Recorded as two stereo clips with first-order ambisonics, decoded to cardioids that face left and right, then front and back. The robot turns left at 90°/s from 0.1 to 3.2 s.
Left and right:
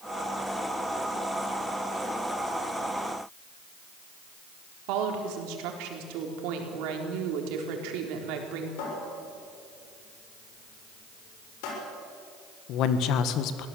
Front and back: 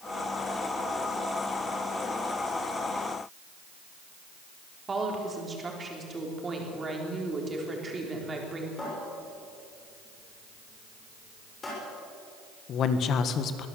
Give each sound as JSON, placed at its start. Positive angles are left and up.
{"t": 4.9, "sound": "a woman speaking", "azimuth_deg": -105, "distance_m": 4.0}
{"t": 8.8, "sound": "a cupboard door", "azimuth_deg": 80, "distance_m": 7.0}
{"t": 12.7, "sound": "a woman speaking", "azimuth_deg": 55, "distance_m": 1.5}